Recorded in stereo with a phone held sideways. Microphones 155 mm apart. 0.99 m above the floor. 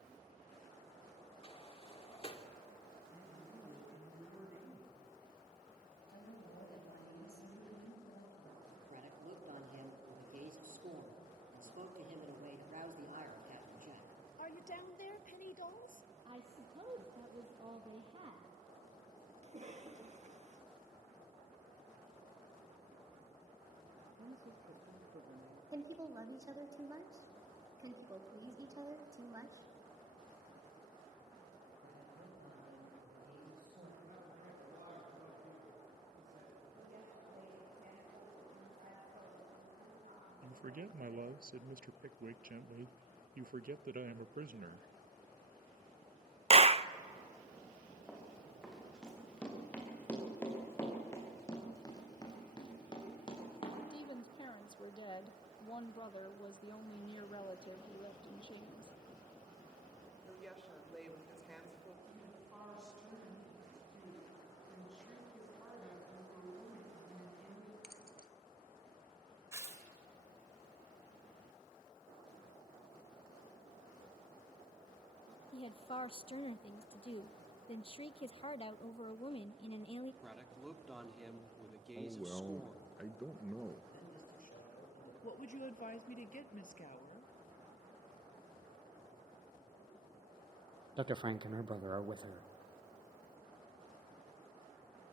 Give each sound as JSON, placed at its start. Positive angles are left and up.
{"t": 1.4, "sound": "a sliding door", "side_deg": 40, "distance_m": 1.9}
{"t": 3.1, "sound": "a man speaking", "side_deg": -15, "distance_m": 7.5}
{"t": 6.1, "sound": "a woman speaking", "side_deg": 80, "distance_m": 7.0}
{"t": 8.9, "sound": "a man speaking", "side_deg": -60, "distance_m": 3.0}
{"t": 14.4, "sound": "a woman speaking", "side_deg": 60, "distance_m": 0.8}
{"t": 16.2, "sound": "a woman speaking", "side_deg": -35, "distance_m": 1.7}
{"t": 19.4, "sound": "a cough", "side_deg": -45, "distance_m": 1.7}
{"t": 24.2, "sound": "a man speaking", "side_deg": -55, "distance_m": 1.3}
{"t": 25.7, "sound": "a woman speaking", "side_deg": -20, "distance_m": 2.5}
{"t": 31.8, "sound": "a man speaking", "side_deg": -70, "distance_m": 4.5}
{"t": 34.0, "sound": "a man speaking", "side_deg": -60, "distance_m": 10.0}
{"t": 36.8, "sound": "a woman speaking", "side_deg": -60, "distance_m": 5.5}
{"t": 40.4, "sound": "a man speaking", "side_deg": -65, "distance_m": 0.6}
{"t": 46.5, "sound": "a clap", "side_deg": -40, "distance_m": 0.5}
{"t": 48.1, "sound": "running footsteps", "side_deg": 0, "distance_m": 7.0}
{"t": 53.9, "sound": "a woman speaking", "side_deg": 30, "distance_m": 0.8}
{"t": 60.2, "sound": "a woman speaking", "side_deg": 0, "distance_m": 3.0}
{"t": 62.0, "sound": "a woman speaking", "side_deg": -5, "distance_m": 10.0}
{"t": 67.8, "sound": "keys jangling", "side_deg": 80, "distance_m": 1.3}
{"t": 69.5, "sound": "tearing paper", "side_deg": -20, "distance_m": 3.0}
{"t": 75.5, "sound": "a woman speaking", "side_deg": 40, "distance_m": 0.5}
{"t": 80.2, "sound": "a man speaking", "side_deg": 0, "distance_m": 1.8}
{"t": 82.0, "sound": "a man speaking", "side_deg": 0, "distance_m": 0.6}
{"t": 83.9, "sound": "a man speaking", "side_deg": 65, "distance_m": 4.5}
{"t": 85.2, "sound": "a woman speaking", "side_deg": 55, "distance_m": 1.1}
{"t": 91.0, "sound": "a man speaking", "side_deg": -30, "distance_m": 0.6}